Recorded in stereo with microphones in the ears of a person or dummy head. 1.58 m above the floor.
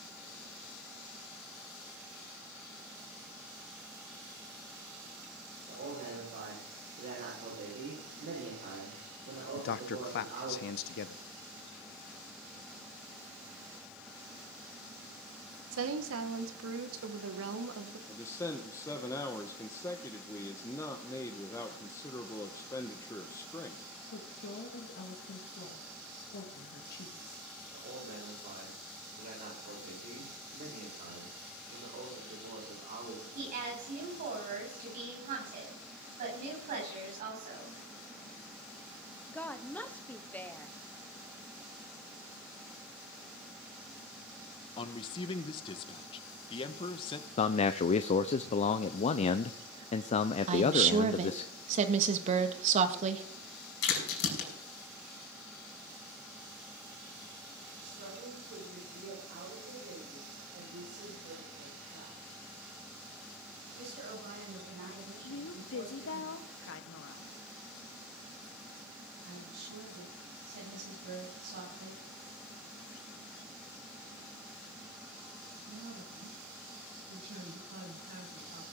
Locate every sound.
5.7 s a man speaking: 60° right (ahead or behind), 6.5 m
9.6 s a man speaking: 60° left (ahead or behind), 0.7 m
15.7 s a woman speaking: 75° right (ahead or behind), 1.6 m
18.1 s a man speaking: 15° left (ahead or behind), 1.0 m
24.1 s a woman speaking: 60° left (ahead or behind), 2.5 m
27.7 s a man speaking: 50° right (ahead or behind), 7.5 m
33.4 s a woman speaking: 50° right (ahead or behind), 8.5 m
39.3 s a woman speaking: 10° left (ahead or behind), 1.0 m
44.8 s a man speaking: 30° left (ahead or behind), 1.0 m
47.4 s a man speaking: 35° left (ahead or behind), 0.5 m
50.5 s a woman speaking: 40° right (ahead or behind), 1.5 m
53.8 s a crack: 65° left (ahead or behind), 4.5 m
57.8 s a woman speaking: 55° right (ahead or behind), 7.5 m
63.8 s a woman speaking: 60° right (ahead or behind), 7 m
65.2 s a woman speaking: 75° left (ahead or behind), 1.2 m
69.2 s a woman speaking: 60° right (ahead or behind), 9 m
75.7 s a woman speaking: 60° right (ahead or behind), 9 m